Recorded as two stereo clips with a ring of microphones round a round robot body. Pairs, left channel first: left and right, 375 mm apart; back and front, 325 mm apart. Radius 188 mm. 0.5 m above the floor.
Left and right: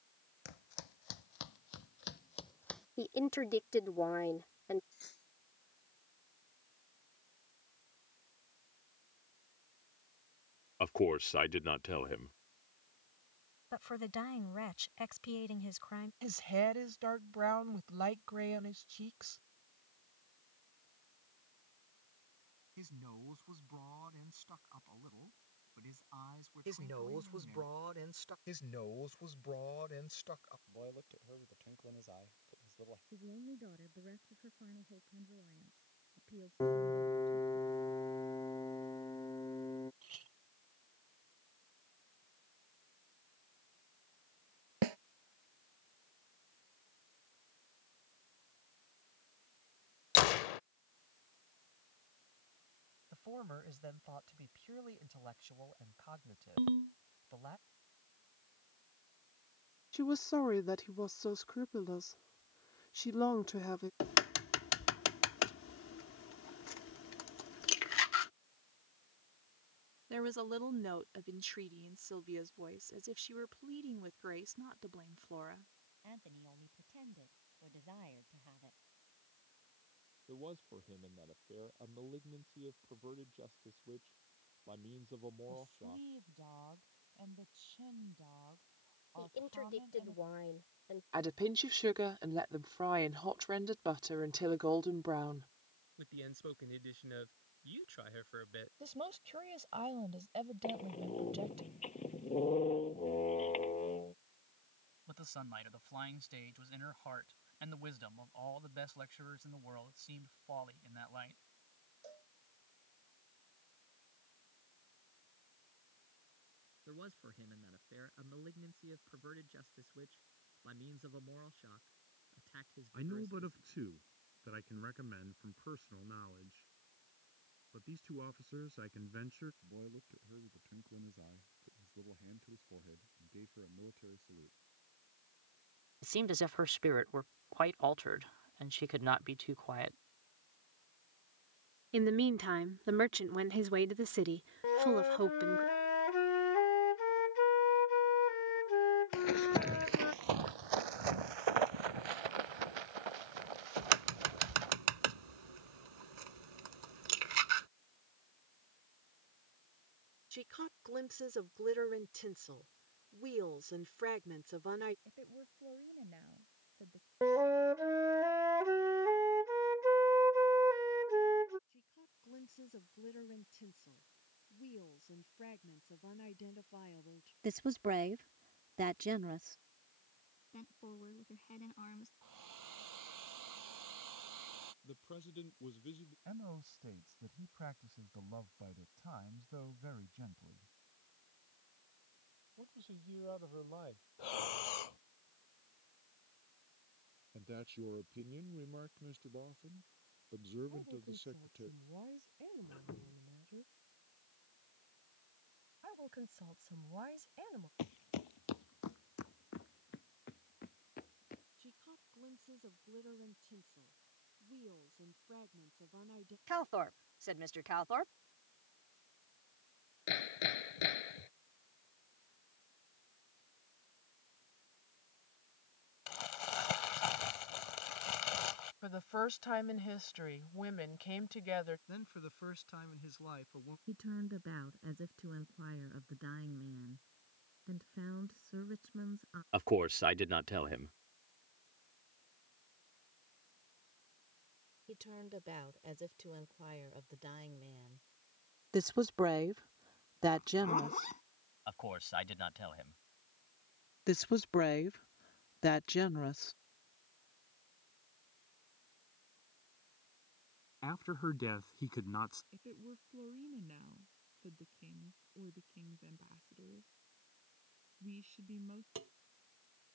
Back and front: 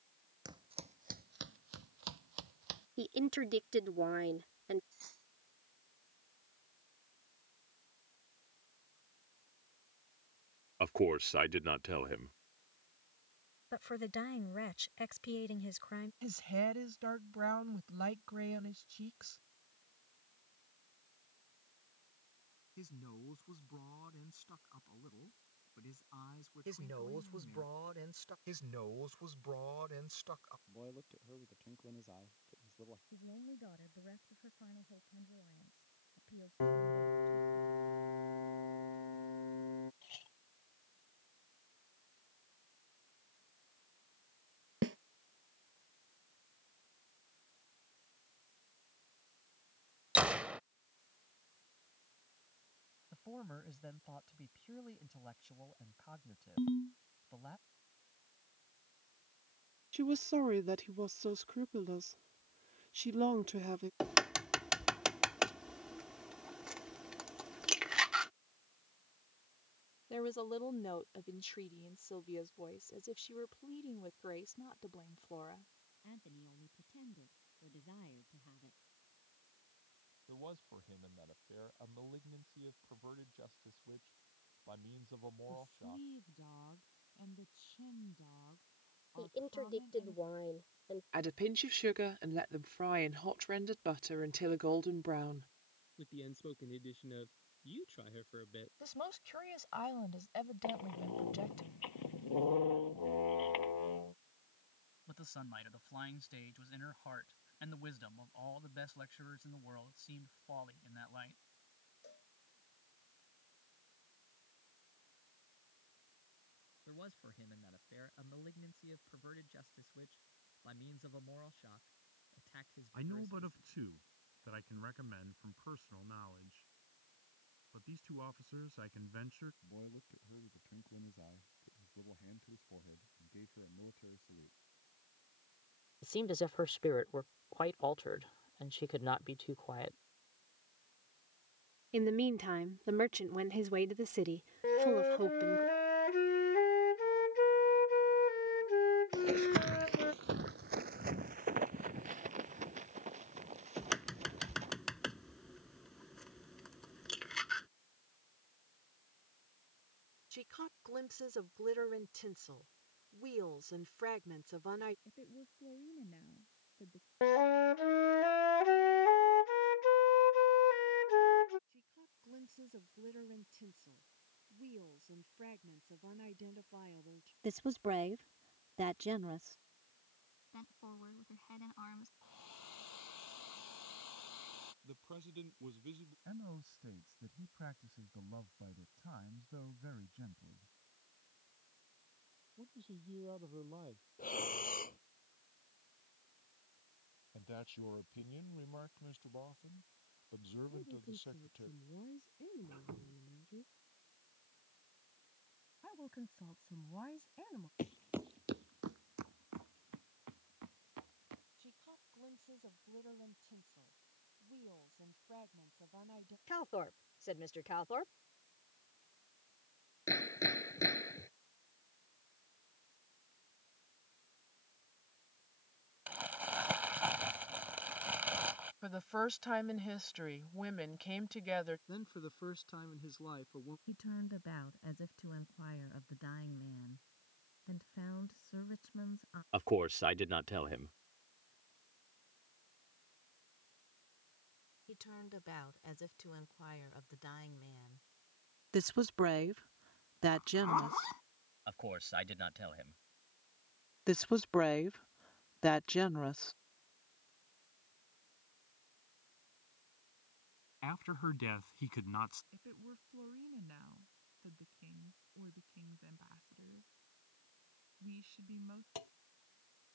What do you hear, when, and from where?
0.5 s footsteps: 80° left; by 2.9 s straight ahead
3.0 s a woman speaking: 10° left
4.9 s cutlery clinking: 25° left
10.8 s a man speaking: 40° left
13.7 s a woman speaking: 125° left
16.2 s a woman speaking: 50° right
22.8 s a man speaking: 125° right
26.6 s a man speaking: 45° right
28.5 s a man speaking: 30° left
30.7 s a man speaking: 90° right
33.1 s a woman speaking: 155° right
36.6 s a piano: 170° left
40.0 s a clink: 145° right
44.8 s a snare drum: 60° right
50.1 s a gunshot: 85° left
53.1 s a man speaking: 90° right
56.6 s a ringtone: 105° right
59.9 s a woman speaking: 25° left
64.0 s a crack: 85° left
70.1 s a woman speaking: 115° right
76.0 s a woman speaking: 120° right
80.3 s a man speaking: 15° right
85.5 s a woman speaking: 125° right
89.2 s a woman speaking: 105° left
91.1 s a woman speaking: 25° right
96.0 s a man speaking: 105° right
98.8 s a woman speaking: 165° right
100.6 s a squeak: 165° left
105.1 s a man speaking: 130° right
112.0 s a cowbell: 115° right
116.9 s a man speaking: 145° right
122.9 s a man speaking: 25° right
129.6 s a man speaking: 140° right
136.0 s a man speaking: 110° right
141.9 s a woman speaking: 55° right
144.6 s a flute: 125° left
149.1 s running footsteps: 80° left; by 154.7 s 75° right
153.8 s a crack: 90° right
160.3 s a woman speaking: 40° right
165.1 s a woman speaking: 110° right
167.2 s a flute: 170° right
171.7 s a woman speaking: 40° left
177.4 s a woman speaking: 50° right
180.5 s a woman speaking: 160° left
182.2 s a hair dryer: 135° right
184.8 s a man speaking: 30° left
186.2 s a man speaking: 50° right
192.6 s a man speaking: 75° right
194.2 s breathing: 115° left
197.3 s a man speaking: 155° right
200.7 s a woman speaking: 120° right
202.6 s a squeak: 35° left
205.8 s a woman speaking: 95° right
207.8 s footsteps: 120° left; by 211.4 s 20° left
211.6 s a woman speaking: 35° right
216.5 s a woman speaking: 115° right
220.1 s hammering: 100° left
226.1 s crumpling: 85° left
228.8 s a woman speaking: 90° left
231.9 s a man speaking: 105° left
233.9 s a woman speaking: 150° right
239.5 s a man speaking: 45° right
244.9 s a woman speaking: 160° right
248.7 s a woman speaking: 15° right
250.3 s a zipper: 160° left
251.7 s a man speaking: 55° left
254.1 s a woman speaking: 100° left
260.8 s a man speaking: 170° left
262.5 s a woman speaking: 20° right
268.9 s tapping: 150° right